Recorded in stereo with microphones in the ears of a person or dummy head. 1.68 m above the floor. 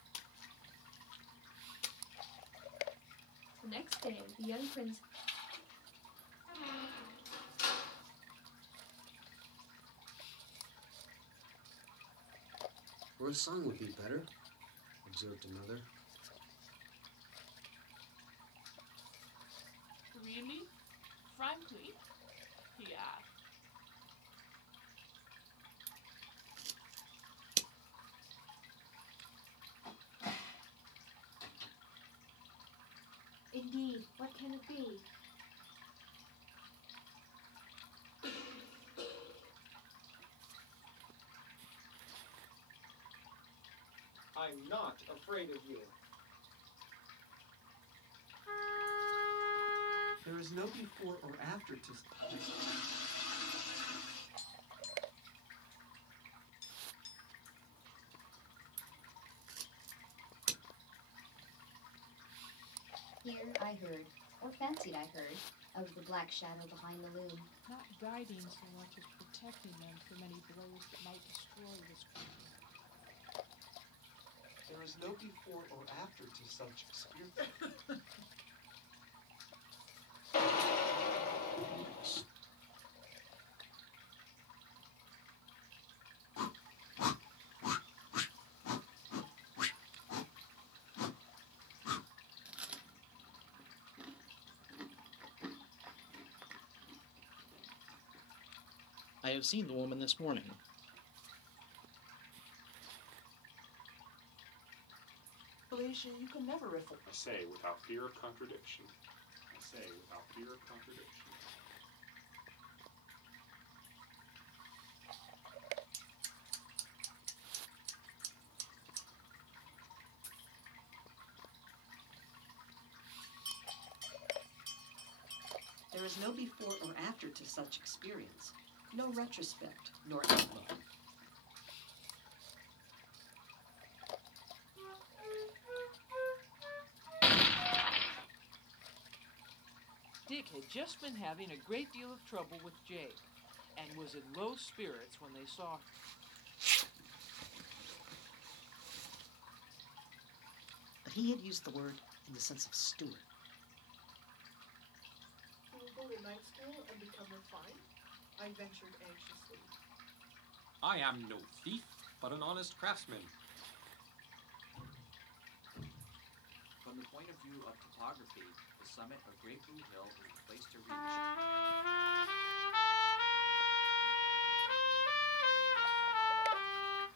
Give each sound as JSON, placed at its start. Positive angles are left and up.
{"t": 0.1, "sound": "a splash", "side_deg": 45, "distance_m": 0.6}
{"t": 3.6, "sound": "a woman speaking", "side_deg": 35, "distance_m": 1.6}
{"t": 5.1, "sound": "a splash", "side_deg": 35, "distance_m": 2.0}
{"t": 6.5, "sound": "a squeak", "side_deg": 50, "distance_m": 1.2}
{"t": 13.2, "sound": "a man speaking", "side_deg": -75, "distance_m": 0.9}
{"t": 20.1, "sound": "a woman speaking", "side_deg": 35, "distance_m": 0.8}
{"t": 25.9, "sound": "scissors", "side_deg": -35, "distance_m": 0.7}
{"t": 29.9, "sound": "a cupboard door", "side_deg": 20, "distance_m": 1.3}
{"t": 33.5, "sound": "a woman speaking", "side_deg": 70, "distance_m": 1.4}
{"t": 38.2, "sound": "a cough", "side_deg": 60, "distance_m": 1.4}
{"t": 44.4, "sound": "a woman speaking", "side_deg": 85, "distance_m": 1.4}
{"t": 48.5, "sound": "a trumpet", "side_deg": 10, "distance_m": 1.7}
{"t": 50.2, "sound": "a man speaking", "side_deg": -55, "distance_m": 0.9}
{"t": 52.1, "sound": "a toilet flushing", "side_deg": 85, "distance_m": 1.7}
{"t": 54.4, "sound": "tapping", "side_deg": 75, "distance_m": 1.0}
{"t": 58.8, "sound": "scissors", "side_deg": -65, "distance_m": 0.9}
{"t": 63.2, "sound": "a woman speaking", "side_deg": 55, "distance_m": 2.0}
{"t": 67.7, "sound": "a woman speaking", "side_deg": 45, "distance_m": 0.5}
{"t": 72.2, "sound": "an explosion", "side_deg": 35, "distance_m": 1.5}
{"t": 74.7, "sound": "a man speaking", "side_deg": 50, "distance_m": 2.5}
{"t": 77.4, "sound": "a giggle", "side_deg": 70, "distance_m": 1.1}
{"t": 80.3, "sound": "a drill", "side_deg": 50, "distance_m": 1.4}
{"t": 86.4, "sound": "a whoosh", "side_deg": 75, "distance_m": 0.6}
{"t": 92.5, "sound": "chewing", "side_deg": -5, "distance_m": 0.5}
{"t": 99.2, "sound": "a man speaking", "side_deg": 35, "distance_m": 0.5}
{"t": 105.7, "sound": "a woman speaking", "side_deg": 65, "distance_m": 1.4}
{"t": 107.1, "sound": "a man speaking", "side_deg": 60, "distance_m": 1.8}
{"t": 109.5, "sound": "a man speaking", "side_deg": -25, "distance_m": 1.0}
{"t": 115.9, "sound": "scissors", "side_deg": -35, "distance_m": 0.8}
{"t": 120.2, "sound": "a dropped coin", "side_deg": 45, "distance_m": 1.3}
{"t": 123.2, "sound": "a bell", "side_deg": -20, "distance_m": 1.2}
{"t": 125.9, "sound": "a man speaking", "side_deg": -60, "distance_m": 1.0}
{"t": 130.2, "sound": "tearing paper", "side_deg": 50, "distance_m": 0.7}
{"t": 134.8, "sound": "a flute", "side_deg": 0, "distance_m": 0.6}
{"t": 137.2, "sound": "an explosion", "side_deg": 10, "distance_m": 0.7}
{"t": 140.3, "sound": "a woman speaking", "side_deg": 5, "distance_m": 0.5}
{"t": 145.9, "sound": "a zipper", "side_deg": -55, "distance_m": 0.6}
{"t": 151.1, "sound": "a man speaking", "side_deg": 75, "distance_m": 0.6}
{"t": 155.7, "sound": "a woman speaking", "side_deg": -10, "distance_m": 1.9}
{"t": 160.8, "sound": "a man speaking", "side_deg": -60, "distance_m": 0.6}
{"t": 164.8, "sound": "a thud", "side_deg": 45, "distance_m": 2.5}
{"t": 166.8, "sound": "a man speaking", "side_deg": 65, "distance_m": 1.1}
{"t": 170.9, "sound": "a trumpet", "side_deg": 70, "distance_m": 1.0}